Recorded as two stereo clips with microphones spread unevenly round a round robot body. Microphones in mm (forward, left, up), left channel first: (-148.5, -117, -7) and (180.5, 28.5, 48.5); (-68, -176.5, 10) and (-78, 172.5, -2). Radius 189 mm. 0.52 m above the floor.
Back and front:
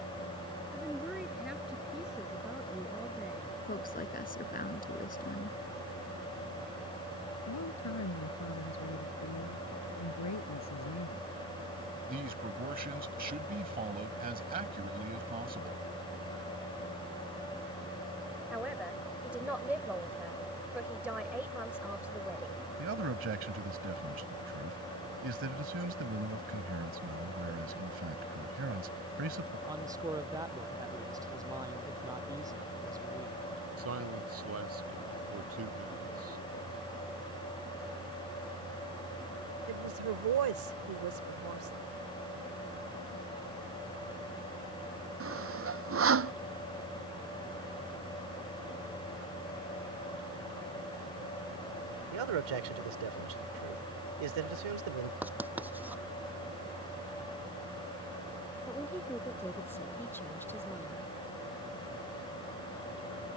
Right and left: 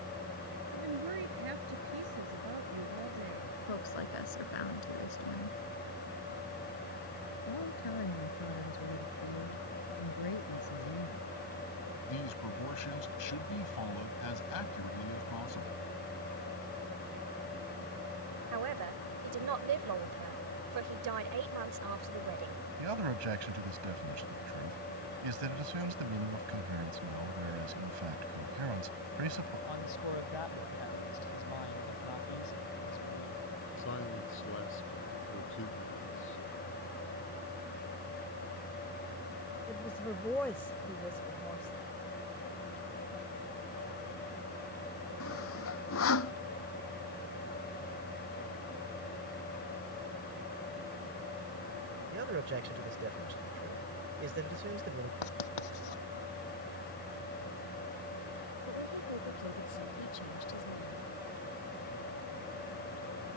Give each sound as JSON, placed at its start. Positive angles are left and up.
{"t": 0.7, "sound": "a woman speaking", "azimuth_deg": 110}
{"t": 3.7, "sound": "a woman speaking", "azimuth_deg": -90}
{"t": 7.5, "sound": "a woman speaking", "azimuth_deg": -110}
{"t": 12.1, "sound": "a man speaking", "azimuth_deg": -45}
{"t": 18.5, "sound": "a man speaking", "azimuth_deg": 115}
{"t": 22.8, "sound": "a man speaking", "azimuth_deg": 85}
{"t": 29.7, "sound": "a man speaking", "azimuth_deg": -55}
{"t": 33.8, "sound": "a man speaking", "azimuth_deg": -30}
{"t": 39.7, "sound": "a woman speaking", "azimuth_deg": -5}
{"t": 45.2, "sound": "sawing", "azimuth_deg": -30}
{"t": 52.1, "sound": "a man speaking", "azimuth_deg": 35}
{"t": 55.2, "sound": "writing", "azimuth_deg": -60}
{"t": 58.7, "sound": "a woman speaking", "azimuth_deg": -70}